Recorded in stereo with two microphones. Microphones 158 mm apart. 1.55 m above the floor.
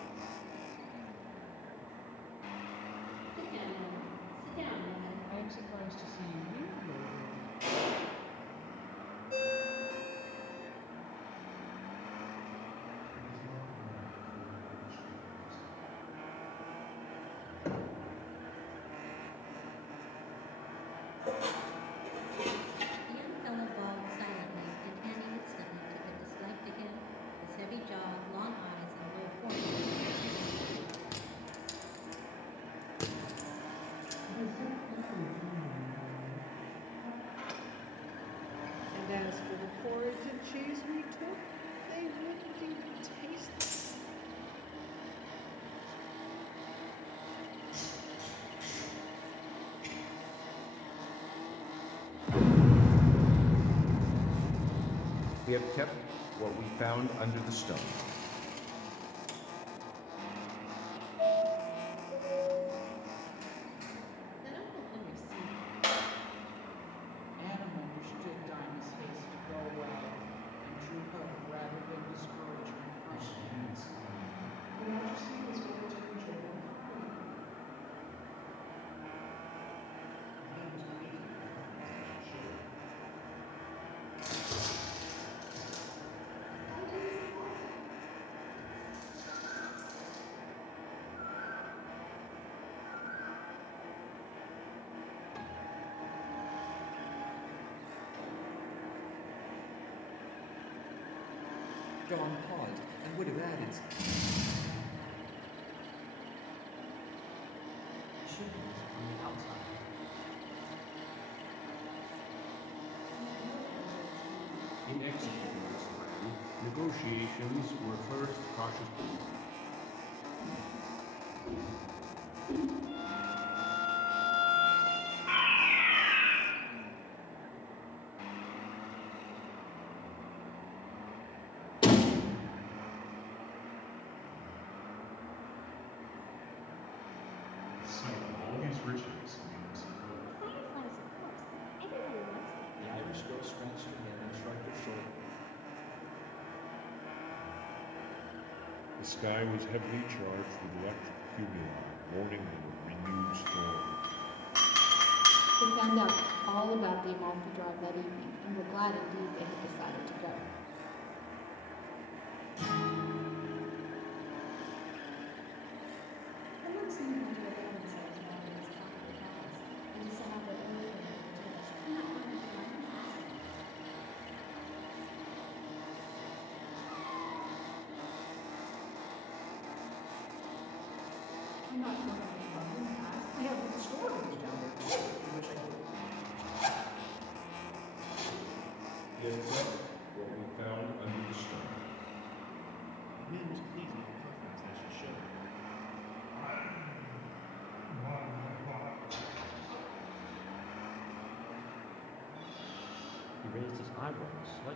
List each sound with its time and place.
3.4 s a woman speaking: 65° right (ahead or behind), 4.5 m
5.3 s a woman speaking: 40° left (ahead or behind), 0.7 m
7.6 s a gunshot: 70° right (ahead or behind), 6 m
9.3 s a ringtone: 70° right (ahead or behind), 2.5 m
13.2 s a man speaking: 65° right (ahead or behind), 3 m
17.6 s knocking: 20° left (ahead or behind), 1.3 m
21.2 s dishes clattering: 45° right (ahead or behind), 1.1 m
23.1 s a woman speaking: 85° right, 1.7 m
29.5 s a bird: 75° left (ahead or behind), 1.3 m
30.9 s chewing: 20° left (ahead or behind), 1.2 m
34.3 s a woman speaking: 25° right (ahead or behind), 4.5 m
37.3 s a sliding door: 5° right (ahead or behind), 2.5 m
38.9 s a woman speaking: 60° right (ahead or behind), 0.9 m
43.6 s a dropped coin: 20° right (ahead or behind), 1.3 m
47.7 s tape being pulled: 60° right (ahead or behind), 7 m
52.3 s an explosion: 10° right (ahead or behind), 0.5 m
55.5 s a man speaking: 25° left (ahead or behind), 0.9 m
57.8 s crumpling: 75° right (ahead or behind), 1.2 m
61.2 s a chime: 70° right (ahead or behind), 4 m
64.4 s a woman speaking: 5° left (ahead or behind), 1.6 m
65.8 s breaking glass: 65° right (ahead or behind), 3.5 m
67.4 s a woman speaking: 20° right (ahead or behind), 2.5 m
73.1 s a man speaking: 45° right (ahead or behind), 5 m
74.8 s a woman speaking: 75° right (ahead or behind), 4 m
80.4 s a man speaking: 65° right (ahead or behind), 6 m
84.2 s crumpling: 45° right (ahead or behind), 6 m
89.2 s a bird: 55° right (ahead or behind), 4 m
95.3 s a guitar: centre (ahead or behind), 3.5 m
98.1 s a piano: 60° right (ahead or behind), 5.5 m
102.1 s a woman speaking: 70° left (ahead or behind), 1.2 m
103.9 s a drill: 70° right (ahead or behind), 7.5 m
108.2 s a man speaking: 20° right (ahead or behind), 2.5 m
113.1 s a woman speaking: 65° right (ahead or behind), 5.5 m
114.9 s a man speaking: 25° left (ahead or behind), 1.4 m
119.0 s a whoosh: 15° right (ahead or behind), 6.5 m
122.8 s a violin: 25° right (ahead or behind), 6.5 m
125.3 s a fire alarm: 10° right (ahead or behind), 4 m
131.8 s a door slam: 35° left (ahead or behind), 1.3 m
137.8 s a man speaking: centre (ahead or behind), 5.5 m
140.2 s a woman speaking: 50° left (ahead or behind), 1.4 m
142.8 s a man speaking: 30° right (ahead or behind), 2 m
149.0 s a man speaking: 75° right (ahead or behind), 0.7 m
153.1 s a doorbell: 20° right (ahead or behind), 2.5 m
155.6 s a woman speaking: 35° left (ahead or behind), 1.4 m
162.6 s a guitar: 55° right (ahead or behind), 4 m
166.6 s a woman speaking: 50° right (ahead or behind), 3 m
171.8 s a woman speaking: 5° right (ahead or behind), 7.5 m
176.9 s a cat meowing: centre (ahead or behind), 3.5 m
181.7 s a woman speaking: 15° right (ahead or behind), 7.5 m
183.3 s a man speaking: 15° right (ahead or behind), 3 m
184.8 s a zipper: 40° left (ahead or behind), 2 m
189.2 s a man speaking: 45° right (ahead or behind), 3.5 m
193.2 s a man speaking: 55° right (ahead or behind), 1.6 m
196.3 s singing: 30° right (ahead or behind), 2.5 m
199.0 s a squeak: 45° right (ahead or behind), 2 m
203.4 s a man speaking: 10° left (ahead or behind), 1.1 m